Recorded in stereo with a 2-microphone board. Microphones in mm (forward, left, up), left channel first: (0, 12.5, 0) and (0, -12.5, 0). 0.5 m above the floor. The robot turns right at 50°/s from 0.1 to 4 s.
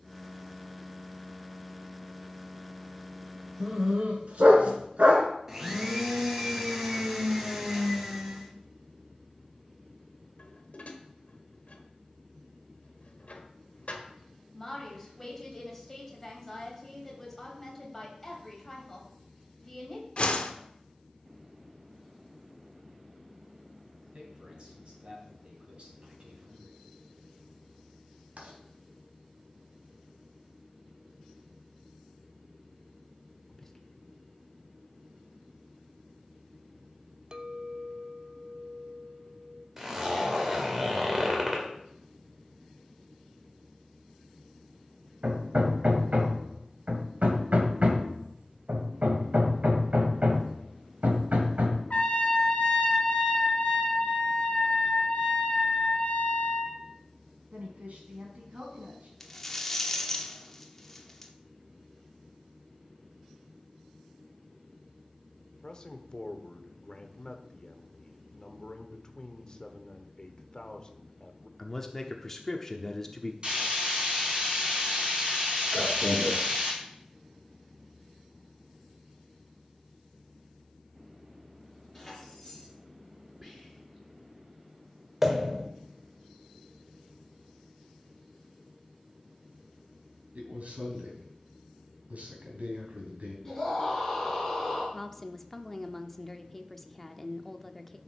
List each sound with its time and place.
3.6 s a dog barking: 40° right (ahead or behind), 1.9 m; by 5.3 s 60° right (ahead or behind), 1.9 m
5.5 s a blender: 15° right (ahead or behind), 1.9 m
10.4 s dishes clattering: 65° left (ahead or behind), 1.4 m
14.5 s a woman speaking: 5° left (ahead or behind), 3.5 m
20.2 s a whoosh: 50° left (ahead or behind), 0.9 m
24.1 s a man speaking: 45° right (ahead or behind), 4 m
28.4 s writing: 65° right (ahead or behind), 4 m
33.5 s whispering: 15° left (ahead or behind), 1.1 m
37.3 s a clink: 40° right (ahead or behind), 0.6 m
39.8 s a zipper: 20° right (ahead or behind), 2 m
45.2 s hammering: 75° right (ahead or behind), 1.5 m
51.9 s a trumpet: 60° left (ahead or behind), 1.8 m
57.5 s a woman speaking: 80° right, 3.5 m
59.2 s a rattle: 15° left (ahead or behind), 1.0 m
65.6 s a man speaking: 35° left (ahead or behind), 1.1 m
71.6 s a man speaking: 15° left (ahead or behind), 0.8 m
73.4 s frying: 40° right (ahead or behind), 5 m
75.7 s a man speaking: 25° right (ahead or behind), 3.5 m
81.9 s keys jangling: 5° left (ahead or behind), 6 m
83.4 s whispering: 15° right (ahead or behind), 1.3 m
85.2 s a pop: 10° right (ahead or behind), 1.0 m
90.3 s a man speaking: 70° right (ahead or behind), 3 m
93.5 s a scream: 20° left (ahead or behind), 5.5 m
94.9 s a woman speaking: 10° left (ahead or behind), 0.7 m